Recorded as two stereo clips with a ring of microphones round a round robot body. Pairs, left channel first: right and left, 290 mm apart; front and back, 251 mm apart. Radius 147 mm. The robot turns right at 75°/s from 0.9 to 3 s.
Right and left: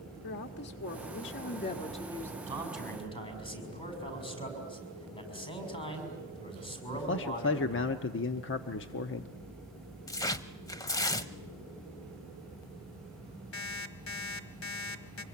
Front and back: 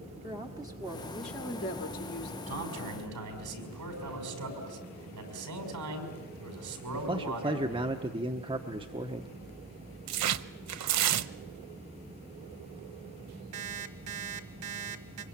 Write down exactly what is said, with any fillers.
Throughout this work, we shall endeavor to use them. Tom turned to Tiny to see the poor fellow's struggles, and at the same time, there was a swirl of water. A flush of pleasure mounted to the young carpenter's forehead.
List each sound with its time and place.
0.2 s a woman speaking: 115° right, 1.4 m; by 2.4 s 5° right, 1.4 m
2.5 s a man speaking: 155° left, 5.5 m; by 7.9 s 165° right, 5.5 m
6.9 s a man speaking: 115° right, 0.8 m
10.1 s tearing paper: 165° right, 0.6 m
13.5 s an alarm clock: 135° right, 1.4 m